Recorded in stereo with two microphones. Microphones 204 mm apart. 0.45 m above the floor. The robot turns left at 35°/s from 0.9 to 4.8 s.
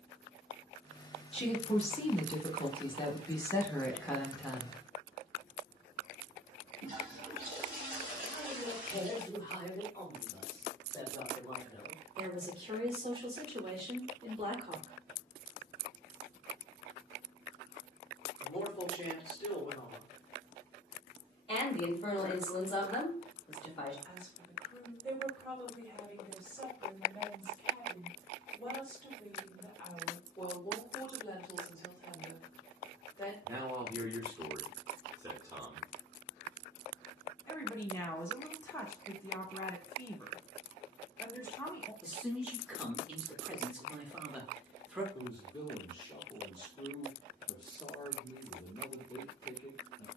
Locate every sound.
1.3 s a woman speaking: 30° left (ahead or behind), 0.8 m; by 4.8 s 5° right (ahead or behind), 0.8 m
6.8 s a toilet flushing: 5° right (ahead or behind), 1.8 m
8.3 s a man speaking: 15° left (ahead or behind), 1.3 m
12.2 s a woman speaking: 25° right (ahead or behind), 0.9 m
18.4 s a man speaking: 30° left (ahead or behind), 1.2 m
21.5 s a woman speaking: 30° left (ahead or behind), 1.4 m
24.1 s a woman speaking: 5° left (ahead or behind), 1.6 m
30.4 s a woman speaking: 20° left (ahead or behind), 1.1 m
33.4 s a man speaking: 15° right (ahead or behind), 0.9 m
37.5 s a woman speaking: 15° left (ahead or behind), 0.8 m
42.0 s a man speaking: 5° right (ahead or behind), 0.8 m
45.1 s a man speaking: 20° left (ahead or behind), 0.8 m